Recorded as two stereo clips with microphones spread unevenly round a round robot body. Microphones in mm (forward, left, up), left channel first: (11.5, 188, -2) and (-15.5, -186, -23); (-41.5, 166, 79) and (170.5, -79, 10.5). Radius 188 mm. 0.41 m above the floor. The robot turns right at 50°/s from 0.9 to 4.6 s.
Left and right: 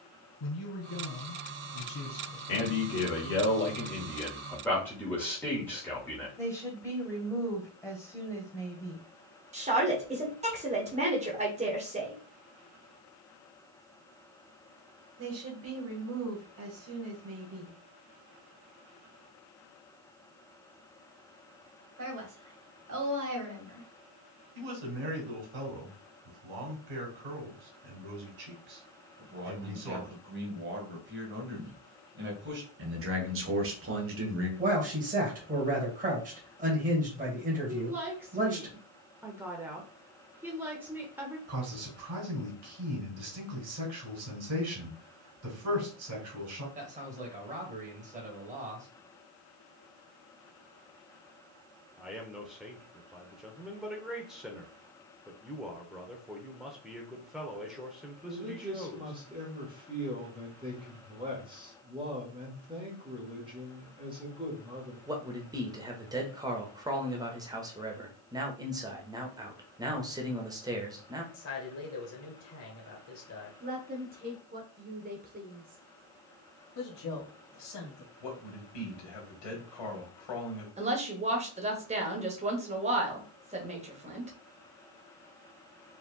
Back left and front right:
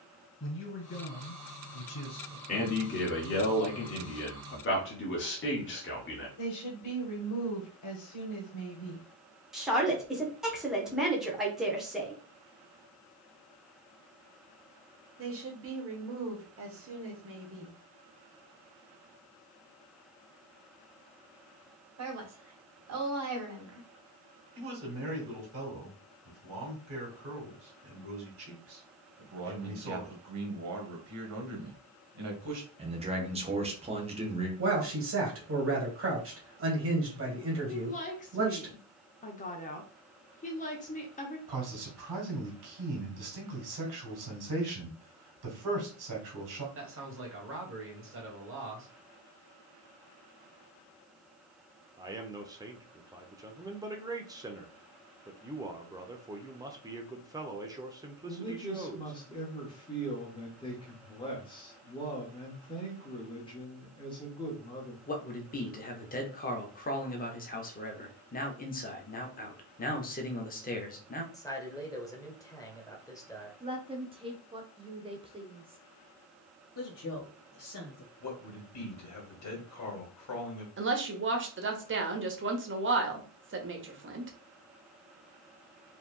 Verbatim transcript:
When you were young, which is Andy gave a yell like an Indian about to do a stage scalping act. They should be removed as soon as may be. Charlotte is an excellent manager, I dare say. They should be removed as soon as may be. Where was I? Oh, I remember. He was a merry little fellow, with long fair curls and rosy cheeks. A broadening gap of green water appeared under me, and I pushed, and the dragon's horse plunged and reared. While she sat, or rather crouched, unhinged by the interview, he likes lunched. Me. I got out. He likes me every... Caused a surprisingly keen and distinctly sexual sensation. The first sexual shock... That sounds like a robbery instead of a loss. I am no saint, replied the gentleman, but a great sinner. But you are, brother, for you must be a good fellow, as your simplicity shows. Religious must ever feel that they can bless, love, and thank religion as a good mother. What would it be to have the dead Carl crawling about his house forever, now inside, now out, now sitting on the stairs, now... Decidedly, there was a new tang about this dive. Let them take what view they please. Little Joe, the son of the... What would it be to have the dead Carl crawling... Unless you wash the dust down just once in a while, said Major Flint.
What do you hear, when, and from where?
0.4 s a man speaking: 75° left, 2.5 m; by 2.4 s 150° left, 2.5 m
2.5 s a man speaking: 65° left, 1.3 m; by 6.3 s 170° left, 1.3 m
6.4 s a woman speaking: 170° left, 1.4 m
9.5 s a woman speaking: 100° right, 1.3 m
15.2 s a woman speaking: 55° right, 1.7 m
22.0 s a woman speaking: 50° right, 2.5 m
24.6 s a man speaking: 95° right, 2.5 m
29.2 s a man speaking: 35° right, 2 m
32.8 s a man speaking: 85° right, 1.1 m
34.6 s a man speaking: 30° right, 2 m
37.7 s a woman speaking: 165° right, 0.9 m
41.5 s a man speaking: 45° right, 2.5 m
46.8 s a man speaking: 30° right, 2 m
52.0 s a man speaking: 15° right, 0.8 m
58.2 s a man speaking: 145° right, 1.3 m
65.1 s a man speaking: 165° right, 0.9 m
71.3 s a man speaking: 45° left, 1.6 m
73.6 s a woman speaking: 65° right, 0.8 m
76.8 s a woman speaking: 110° left, 2 m
78.2 s a man speaking: 90° left, 2 m
80.8 s a woman speaking: 30° right, 1.3 m